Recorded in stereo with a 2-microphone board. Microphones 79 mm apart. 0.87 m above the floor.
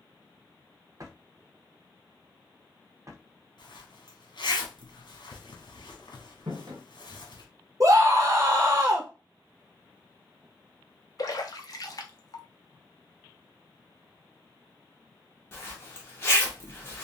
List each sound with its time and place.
1.0 s a drawer: 40° right (ahead or behind), 0.5 m
3.6 s a zipper: 60° left (ahead or behind), 1.3 m
6.5 s footsteps: 60° right (ahead or behind), 1.6 m
7.8 s a scream: 40° right (ahead or behind), 0.6 m
11.2 s a splash: 45° left (ahead or behind), 0.6 m
15.5 s a zipper: 30° left (ahead or behind), 1.0 m